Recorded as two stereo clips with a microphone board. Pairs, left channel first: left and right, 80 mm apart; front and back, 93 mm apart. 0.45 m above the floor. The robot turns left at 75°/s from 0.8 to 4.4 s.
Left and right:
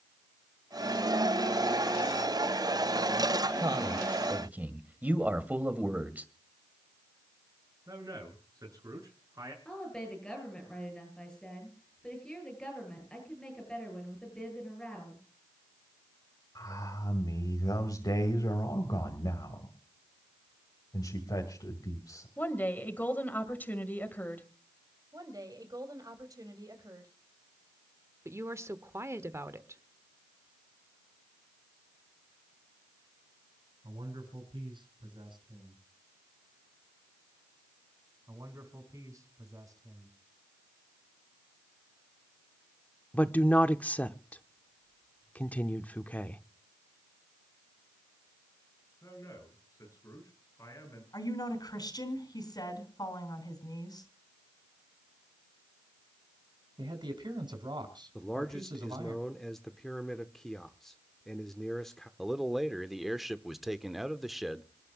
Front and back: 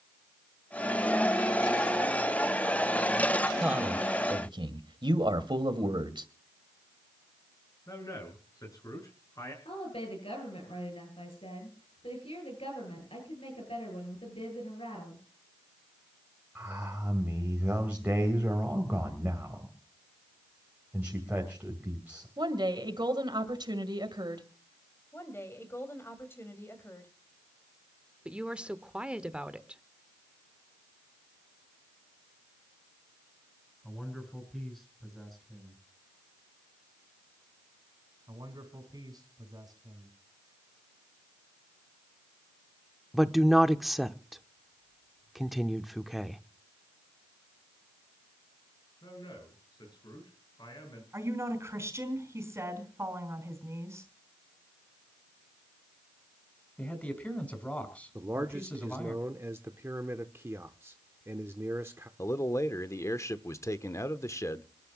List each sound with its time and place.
3.6 s a man speaking: 100° right, 2.0 m; by 6.3 s 160° right, 2.0 m
7.9 s a man speaking: 50° right, 7.5 m
9.7 s a woman speaking: 10° left, 9 m
16.6 s a man speaking: 110° left, 2.5 m
22.4 s a woman speaking: 155° left, 2 m
25.1 s a woman speaking: 60° right, 3 m
28.2 s a woman speaking: 110° right, 1.1 m
33.8 s a man speaking: 90° right, 6.5 m
38.3 s a man speaking: 140° right, 4 m
43.1 s a woman speaking: 95° left, 0.7 m
49.0 s a man speaking: 40° left, 8 m
51.1 s a woman speaking: 120° left, 4 m
56.8 s a man speaking: 75° right, 4.5 m
58.1 s a man speaking: 170° left, 0.8 m
62.2 s a man speaking: 5° right, 0.8 m